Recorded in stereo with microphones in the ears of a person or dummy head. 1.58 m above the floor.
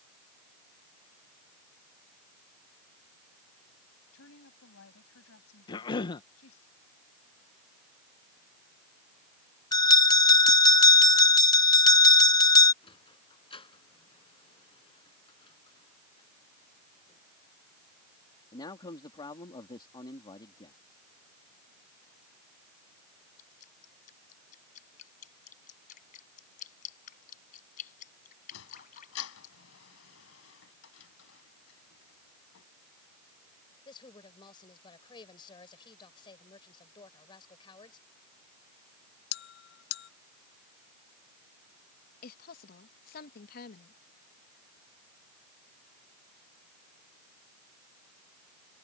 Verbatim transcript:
Turning up the light of her dressing room, she And now comes the problem of this uninvited guest. This Hubert of Malsen is but a craven, sir, as if he doth say the merchants of Dort are rascal cowards. If possible, something permanent.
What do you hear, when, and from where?
4.1 s a woman speaking: 80° left
5.7 s a cough: 30° left (ahead or behind)
9.7 s a bell: 25° left (ahead or behind)
12.8 s a sliding door: 30° left (ahead or behind)
18.5 s a man speaking: 30° left (ahead or behind)
23.4 s dripping: 45° left (ahead or behind)
28.5 s a sliding door: 80° left
33.9 s a woman speaking: 30° left (ahead or behind)
39.3 s a bell: 70° left (ahead or behind)
42.2 s a woman speaking: 55° left (ahead or behind)